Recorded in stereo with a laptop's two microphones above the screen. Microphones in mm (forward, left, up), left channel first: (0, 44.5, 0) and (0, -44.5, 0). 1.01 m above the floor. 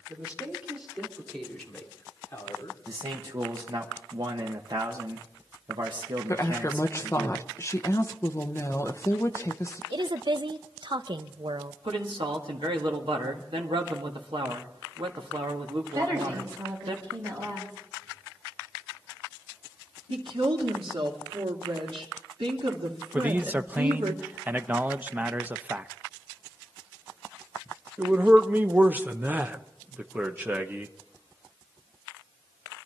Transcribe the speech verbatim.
The mistake his implicators make, however... The same tools, not one in a thousand of our skilled But after much thought, she asked Little Nell if they would take us... It is a busy, talking world. Put in salt and very little butter, then rub them with the flour. Wet the flour with lukewarm water. Better things, however, came at last. He killed himself, poor wretch. Think of the For these are plain fever. and acknowledged matters of fact. It would hurt me worse than that, declared Shaggy.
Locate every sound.
0.1 s a man speaking: 20° right (ahead or behind), 2.5 m; by 2.8 s 35° left (ahead or behind), 2.5 m
2.9 s a man speaking: 50° right (ahead or behind), 1.3 m
6.3 s a woman speaking: 35° left (ahead or behind), 0.8 m
9.9 s a woman speaking: 60° right (ahead or behind), 0.8 m
11.8 s a man speaking: 65° right (ahead or behind), 1.8 m
15.9 s a woman speaking: 45° right (ahead or behind), 4.5 m
20.1 s a woman speaking: 70° right (ahead or behind), 2.5 m
23.1 s a man speaking: 20° right (ahead or behind), 0.7 m
28.0 s a man speaking: 20° right (ahead or behind), 0.7 m